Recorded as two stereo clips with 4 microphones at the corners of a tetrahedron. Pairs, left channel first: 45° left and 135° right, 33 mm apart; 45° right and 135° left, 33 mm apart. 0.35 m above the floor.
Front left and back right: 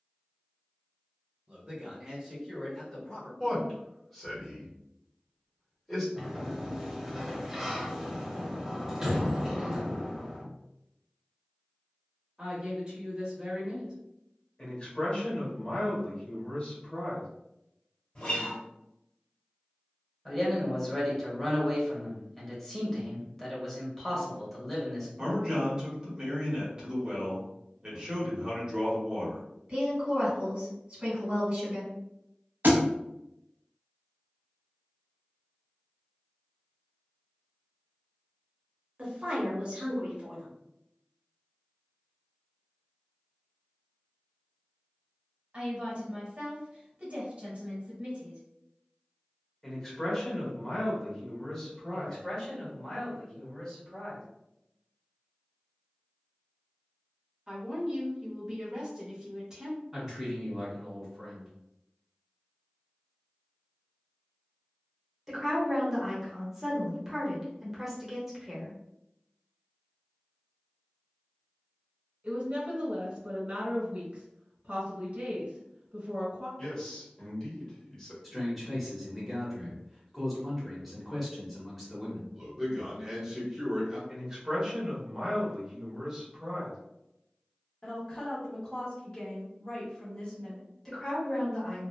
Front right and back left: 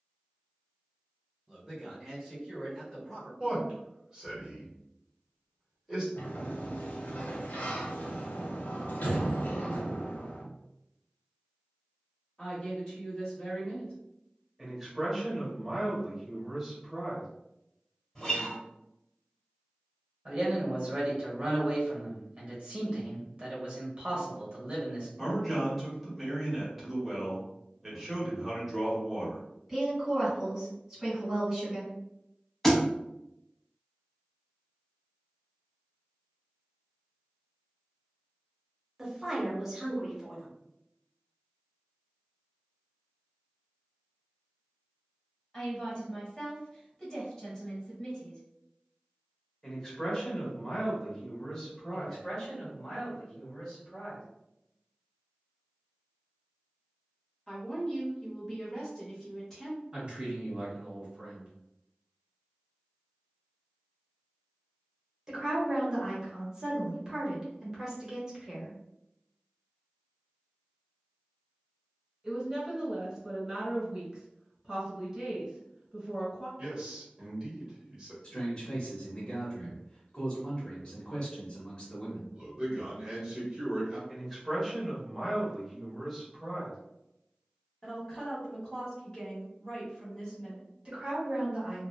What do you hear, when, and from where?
1.5 s a man speaking: 150° right, 1.6 m; by 3.3 s straight ahead, 1.4 m
3.4 s a man speaking: 115° left, 1.3 m
6.2 s a sliding door: 60° right, 0.6 m
12.4 s a woman speaking: 90° right, 1.2 m
14.6 s a man speaking: 50° left, 1.1 m
18.1 s a guitar: 25° left, 1.8 m
20.2 s a man speaking: 120° left, 1.1 m
25.2 s a man speaking: 150° right, 1.1 m
29.7 s a woman speaking: 155° right, 1.7 m
32.6 s a thud: 130° right, 0.5 m
39.0 s a woman speaking: 155° right, 1.0 m
45.5 s a woman speaking: 110° right, 1.4 m
49.6 s a man speaking: 10° right, 1.0 m
51.9 s a man speaking: 10° left, 1.4 m
57.5 s a woman speaking: 110° right, 0.9 m
59.9 s a man speaking: 160° left, 1.4 m
65.3 s a woman speaking: 170° left, 1.0 m
72.2 s a woman speaking: 160° right, 1.5 m
76.6 s a man speaking: 110° left, 1.3 m
78.2 s a man speaking: 40° right, 0.9 m
82.3 s a man speaking: 160° left, 0.9 m
84.1 s a man speaking: 120° right, 0.8 m
87.8 s a woman speaking: 10° left, 1.0 m
90.8 s a woman speaking: 125° left, 1.2 m